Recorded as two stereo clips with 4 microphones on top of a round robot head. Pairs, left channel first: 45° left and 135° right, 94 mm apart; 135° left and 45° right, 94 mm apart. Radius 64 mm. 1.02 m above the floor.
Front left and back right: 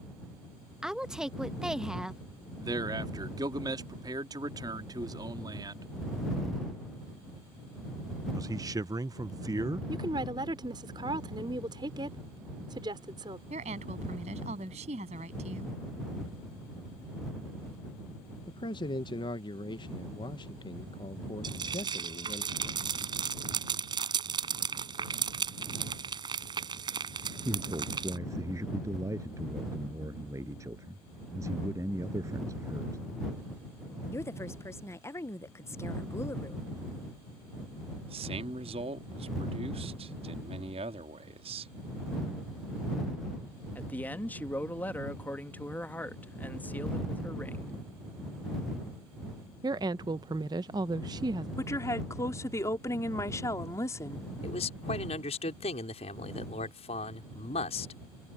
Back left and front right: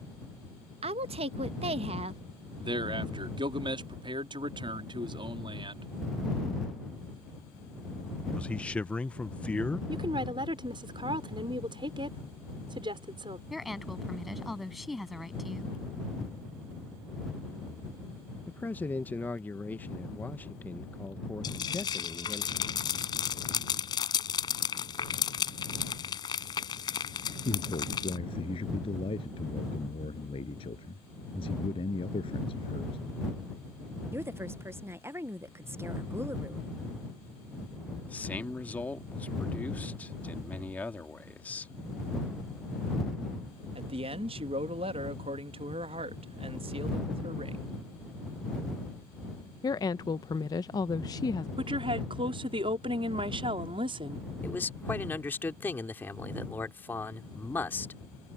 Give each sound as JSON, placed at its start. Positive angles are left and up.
{"t": 0.8, "sound": "a woman speaking", "azimuth_deg": -50}
{"t": 2.6, "sound": "a man speaking", "azimuth_deg": -85}
{"t": 8.3, "sound": "a man speaking", "azimuth_deg": -155}
{"t": 9.9, "sound": "a woman speaking", "azimuth_deg": -90}
{"t": 13.5, "sound": "a woman speaking", "azimuth_deg": -135}
{"t": 18.5, "sound": "a man speaking", "azimuth_deg": 65}
{"t": 21.4, "sound": "frying", "azimuth_deg": 180}
{"t": 27.4, "sound": "a man speaking", "azimuth_deg": 165}
{"t": 34.1, "sound": "a woman speaking", "azimuth_deg": 5}
{"t": 38.1, "sound": "a man speaking", "azimuth_deg": -155}
{"t": 43.8, "sound": "a man speaking", "azimuth_deg": -25}
{"t": 49.6, "sound": "a woman speaking", "azimuth_deg": 180}
{"t": 51.6, "sound": "a woman speaking", "azimuth_deg": -15}
{"t": 54.4, "sound": "a man speaking", "azimuth_deg": 60}